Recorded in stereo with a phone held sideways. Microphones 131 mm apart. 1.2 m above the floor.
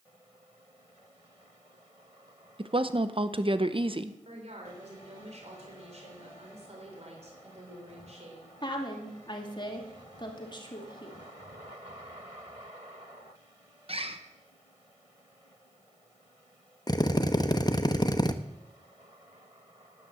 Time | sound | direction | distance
2.6 | a woman speaking | 40° right (ahead or behind) | 0.9 m
4.2 | a woman speaking | 55° right (ahead or behind) | 4 m
8.6 | a woman speaking | 35° left (ahead or behind) | 2.5 m
13.9 | a bird | 45° right (ahead or behind) | 1.1 m
16.9 | a drill | 30° left (ahead or behind) | 0.8 m